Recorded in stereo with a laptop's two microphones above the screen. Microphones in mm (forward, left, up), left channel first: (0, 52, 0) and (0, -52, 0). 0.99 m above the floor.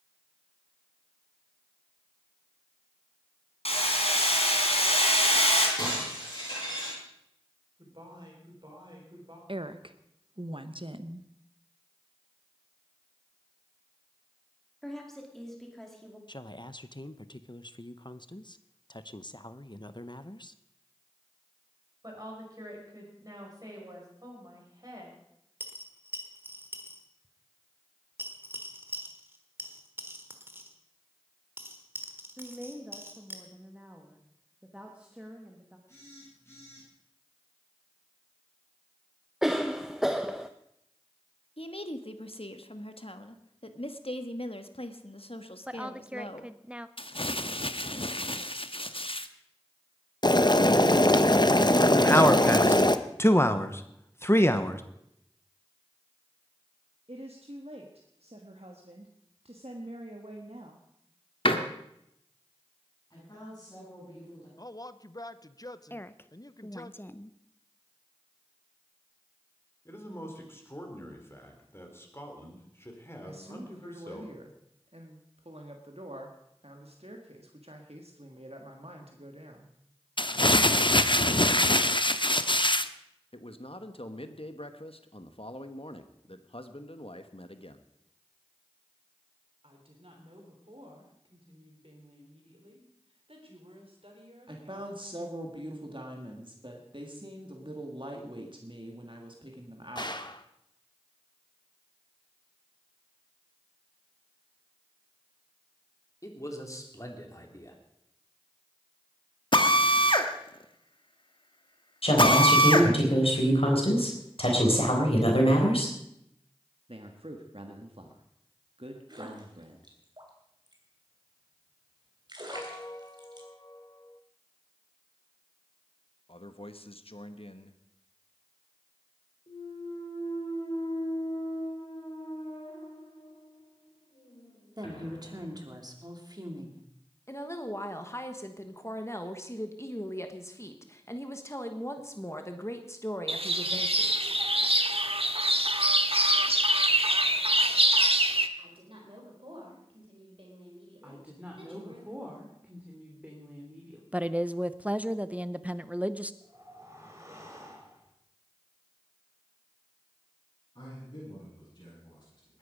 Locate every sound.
3.6 s hammering: 75° left (ahead or behind), 3 m
5.8 s breaking glass: 45° left (ahead or behind), 9.5 m
7.8 s a man speaking: 45° right (ahead or behind), 4.5 m
9.5 s a woman speaking: 55° right (ahead or behind), 0.9 m
14.8 s a woman speaking: 5° left (ahead or behind), 2.5 m
16.3 s a woman speaking: 45° left (ahead or behind), 0.7 m
22.0 s a woman speaking: 35° right (ahead or behind), 6 m
25.6 s a dropped coin: 20° right (ahead or behind), 1.3 m
32.4 s a woman speaking: 10° right (ahead or behind), 1.3 m
35.9 s a phone buzzing: 25° left (ahead or behind), 7 m
39.4 s a cough: 5° right (ahead or behind), 0.7 m
41.6 s a woman speaking: 65° left (ahead or behind), 1.3 m
45.7 s a woman speaking: 10° right (ahead or behind), 0.6 m
47.0 s crumpling: 60° left (ahead or behind), 0.9 m
50.2 s boiling: 45° left (ahead or behind), 0.8 m
52.0 s a man speaking: 25° left (ahead or behind), 0.9 m
57.1 s a woman speaking: 75° right (ahead or behind), 1.3 m
61.5 s a door slam: 60° left (ahead or behind), 1.5 m
63.1 s a woman speaking: 40° left (ahead or behind), 8.5 m
64.6 s a man speaking: 35° left (ahead or behind), 0.7 m
65.9 s a woman speaking: 20° left (ahead or behind), 0.5 m
69.8 s a man speaking: 25° left (ahead or behind), 3.5 m
73.2 s a man speaking: 80° right, 1.6 m
80.2 s crumpling: 50° left (ahead or behind), 0.6 m
83.3 s a man speaking: 65° left (ahead or behind), 1.1 m
89.6 s a woman speaking: 65° right (ahead or behind), 3.5 m
94.5 s a woman speaking: 55° right (ahead or behind), 1.8 m
100.0 s a gunshot: 45° left (ahead or behind), 0.8 m
106.2 s a man speaking: 30° left (ahead or behind), 3 m
109.5 s a drill: 50° left (ahead or behind), 1.3 m
112.0 s a woman speaking: 70° left (ahead or behind), 3.5 m
116.9 s a man speaking: 65° right (ahead or behind), 1.2 m
119.1 s a splash: 45° right (ahead or behind), 3.5 m
122.5 s a piano: 40° left (ahead or behind), 0.8 m
126.3 s a man speaking: 65° left (ahead or behind), 1.1 m
129.5 s a clunk: 55° left (ahead or behind), 4.5 m
134.8 s a woman speaking: 40° right (ahead or behind), 3 m
137.3 s a woman speaking: 25° left (ahead or behind), 1.3 m
143.3 s a bird: 65° right (ahead or behind), 1.0 m
148.6 s a woman speaking: 60° right (ahead or behind), 4.5 m
151.0 s a woman speaking: 15° right (ahead or behind), 3 m
154.1 s a woman speaking: 15° right (ahead or behind), 0.6 m
156.4 s a whoosh: 30° right (ahead or behind), 2 m
160.8 s a man speaking: 45° left (ahead or behind), 9.5 m